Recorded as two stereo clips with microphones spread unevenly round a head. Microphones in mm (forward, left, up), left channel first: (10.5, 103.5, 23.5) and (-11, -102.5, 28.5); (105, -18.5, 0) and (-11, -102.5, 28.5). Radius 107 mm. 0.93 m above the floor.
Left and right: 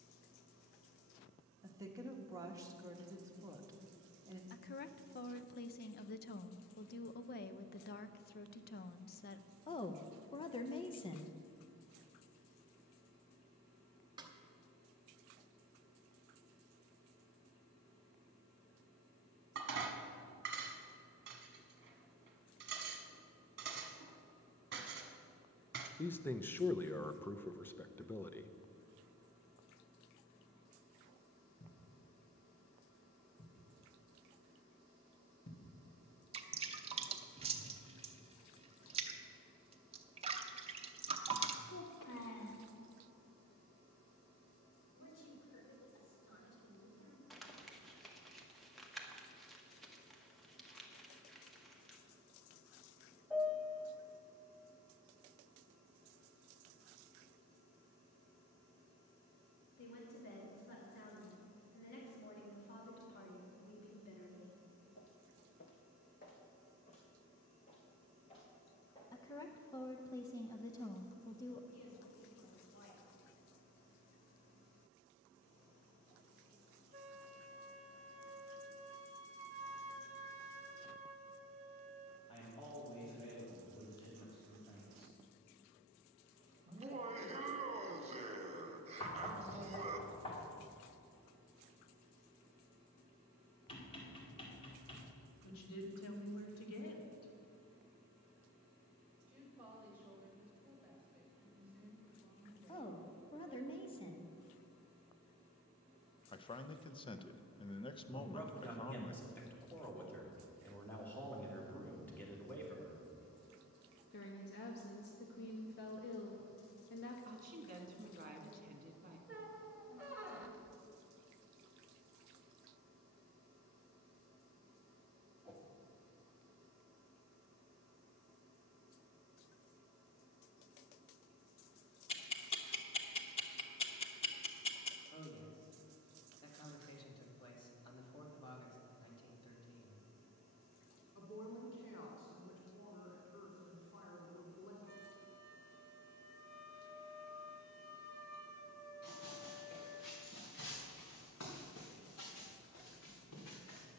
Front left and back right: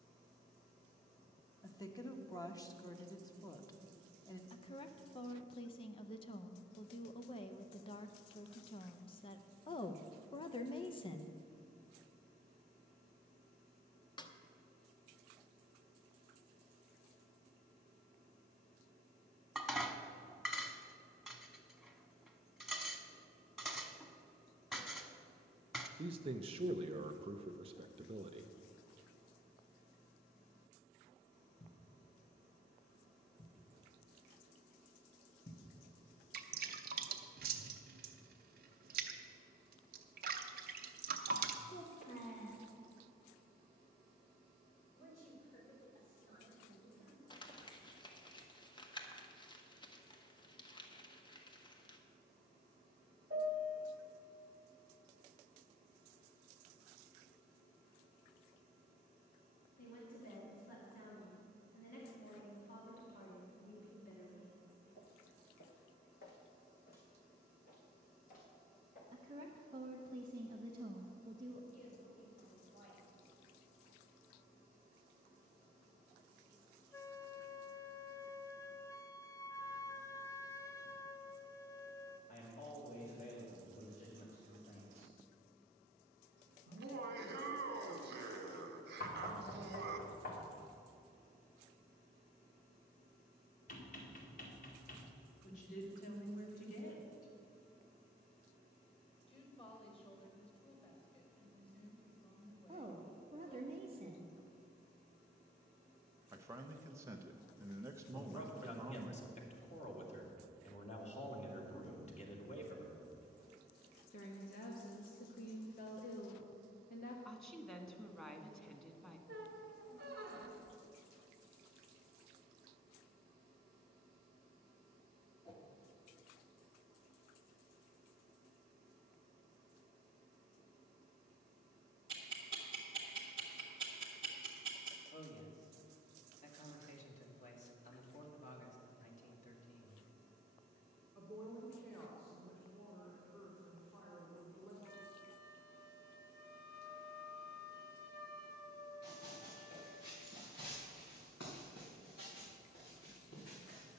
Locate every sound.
1.6 s a woman speaking: 20° right, 1.3 m
4.5 s a woman speaking: 60° left, 0.6 m
9.7 s a woman speaking: 30° left, 0.5 m
14.2 s a snare drum: 25° right, 1.0 m
19.6 s dishes clattering: 55° right, 1.3 m
26.0 s a man speaking: 160° left, 0.5 m
31.6 s a thud: 60° left, 2 m
36.3 s dripping: 160° right, 0.7 m
41.7 s a child speaking: 85° left, 2.5 m
44.9 s a woman speaking: 80° left, 4 m
47.3 s crumpling: 5° right, 1.3 m
53.3 s a piano: 175° left, 1.3 m
59.8 s a woman speaking: 45° left, 2 m
65.0 s footsteps: 70° left, 1.5 m; by 69.0 s 15° left, 5 m
69.1 s a woman speaking: 150° left, 0.6 m
71.7 s a woman speaking: 80° left, 4.5 m
76.9 s a flute: 35° right, 1.0 m
82.3 s a man speaking: 20° left, 2.5 m
86.7 s laughter: 160° right, 1.4 m
89.0 s knocking: 20° left, 2.0 m
95.4 s a woman speaking: 75° left, 2 m
99.3 s a woman speaking: 15° right, 3.5 m
102.7 s a woman speaking: 150° left, 1.3 m
106.3 s a man speaking: 135° left, 0.6 m
108.1 s a man speaking: straight ahead, 2.5 m
114.1 s a woman speaking: 45° left, 1.0 m
117.2 s a woman speaking: 45° right, 1.7 m
119.3 s a squeak: 175° right, 1.2 m
125.4 s a whoosh: 10° right, 1.8 m
132.1 s ticking: 145° left, 1.1 m
135.1 s a man speaking: 20° left, 2 m
141.2 s a woman speaking: 115° left, 1.9 m
144.8 s a flute: 45° left, 2.5 m
149.0 s running footsteps: 40° left, 4 m; by 154.0 s 85° left, 4 m